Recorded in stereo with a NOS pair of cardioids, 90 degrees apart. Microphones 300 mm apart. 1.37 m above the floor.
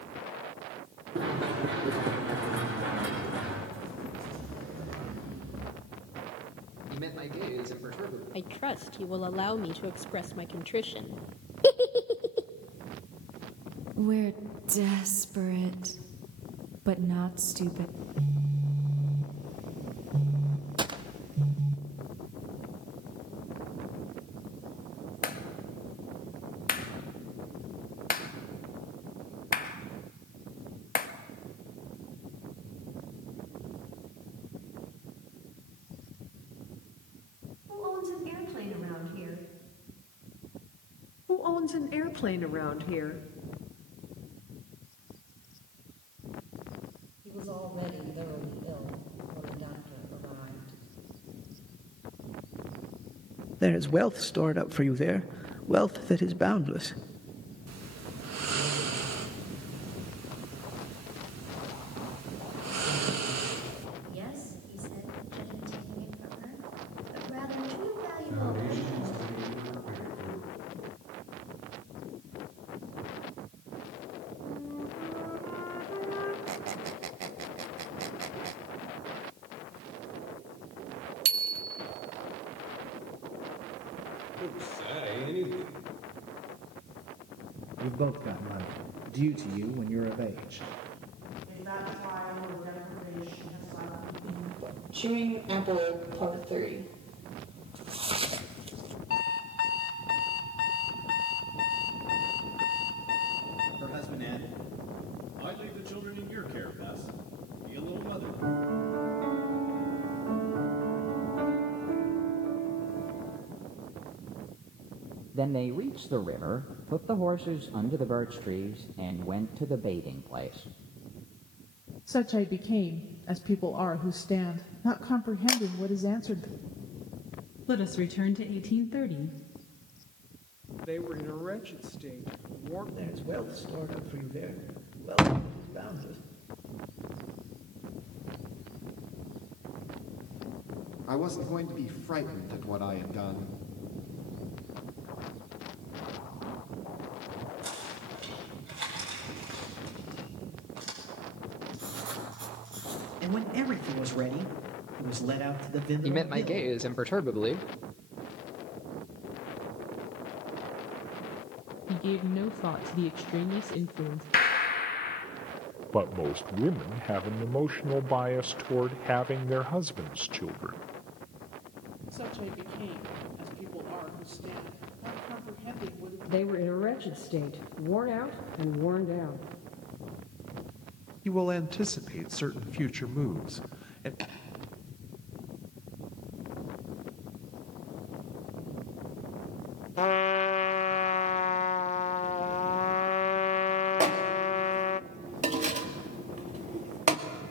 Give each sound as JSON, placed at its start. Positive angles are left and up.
{"t": 1.1, "sound": "running footsteps", "azimuth_deg": -40, "distance_m": 8.5}
{"t": 6.9, "sound": "a man speaking", "azimuth_deg": -50, "distance_m": 4.0}
{"t": 8.3, "sound": "a woman speaking", "azimuth_deg": 20, "distance_m": 0.9}
{"t": 11.6, "sound": "a giggle", "azimuth_deg": 10, "distance_m": 0.6}
{"t": 14.0, "sound": "a woman speaking", "azimuth_deg": -65, "distance_m": 1.3}
{"t": 18.0, "sound": "a phone buzzing", "azimuth_deg": -25, "distance_m": 1.4}
{"t": 20.8, "sound": "a gunshot", "azimuth_deg": -15, "distance_m": 0.8}
{"t": 25.2, "sound": "a clap", "azimuth_deg": 30, "distance_m": 1.7}
{"t": 37.7, "sound": "a woman speaking", "azimuth_deg": -55, "distance_m": 8.5}
{"t": 41.3, "sound": "a woman speaking", "azimuth_deg": 45, "distance_m": 2.0}
{"t": 47.2, "sound": "a woman speaking", "azimuth_deg": -25, "distance_m": 7.0}
{"t": 53.6, "sound": "a man speaking", "azimuth_deg": 0, "distance_m": 0.8}
{"t": 57.7, "sound": "snoring", "azimuth_deg": -60, "distance_m": 2.5}
{"t": 64.0, "sound": "a woman speaking", "azimuth_deg": -55, "distance_m": 6.5}
{"t": 68.2, "sound": "a man speaking", "azimuth_deg": -30, "distance_m": 8.0}
{"t": 74.5, "sound": "a flute", "azimuth_deg": 10, "distance_m": 3.0}
{"t": 76.5, "sound": "a squeak", "azimuth_deg": -65, "distance_m": 0.9}
{"t": 81.2, "sound": "a bicycle bell", "azimuth_deg": -50, "distance_m": 2.0}
{"t": 84.4, "sound": "a man speaking", "azimuth_deg": -20, "distance_m": 5.0}
{"t": 87.8, "sound": "a man speaking", "azimuth_deg": -35, "distance_m": 1.4}
{"t": 91.5, "sound": "a woman speaking", "azimuth_deg": -50, "distance_m": 10.0}
{"t": 94.2, "sound": "chewing", "azimuth_deg": -20, "distance_m": 1.3}
{"t": 99.1, "sound": "an alarm clock", "azimuth_deg": 50, "distance_m": 3.5}
{"t": 103.8, "sound": "a man speaking", "azimuth_deg": -35, "distance_m": 3.0}
{"t": 108.4, "sound": "a piano", "azimuth_deg": -65, "distance_m": 5.0}
{"t": 115.3, "sound": "a man speaking", "azimuth_deg": -20, "distance_m": 0.8}
{"t": 122.1, "sound": "a woman speaking", "azimuth_deg": 10, "distance_m": 1.0}
{"t": 125.5, "sound": "a camera shutter", "azimuth_deg": 30, "distance_m": 1.1}
{"t": 127.7, "sound": "a woman speaking", "azimuth_deg": 45, "distance_m": 1.3}
{"t": 130.9, "sound": "a woman speaking", "azimuth_deg": 0, "distance_m": 2.5}
{"t": 132.9, "sound": "a man speaking", "azimuth_deg": -20, "distance_m": 5.0}
{"t": 135.2, "sound": "a door slam", "azimuth_deg": -5, "distance_m": 0.7}
{"t": 141.1, "sound": "a man speaking", "azimuth_deg": 65, "distance_m": 3.0}
{"t": 147.6, "sound": "knocking", "azimuth_deg": -40, "distance_m": 8.5}
{"t": 151.7, "sound": "writing", "azimuth_deg": -40, "distance_m": 5.5}
{"t": 153.2, "sound": "a man speaking", "azimuth_deg": -60, "distance_m": 3.0}
{"t": 156.0, "sound": "a man speaking", "azimuth_deg": 5, "distance_m": 0.9}
{"t": 161.9, "sound": "a woman speaking", "azimuth_deg": 45, "distance_m": 0.9}
{"t": 164.3, "sound": "a gunshot", "azimuth_deg": 30, "distance_m": 2.5}
{"t": 165.9, "sound": "a man speaking", "azimuth_deg": -5, "distance_m": 0.6}
{"t": 172.1, "sound": "a woman speaking", "azimuth_deg": -20, "distance_m": 4.0}
{"t": 176.3, "sound": "a woman speaking", "azimuth_deg": 60, "distance_m": 1.3}
{"t": 181.2, "sound": "a man speaking", "azimuth_deg": 0, "distance_m": 1.4}
{"t": 184.2, "sound": "tapping", "azimuth_deg": -30, "distance_m": 4.5}
{"t": 190.0, "sound": "a trumpet", "azimuth_deg": 25, "distance_m": 0.5}
{"t": 194.0, "sound": "a microwave", "azimuth_deg": -25, "distance_m": 2.5}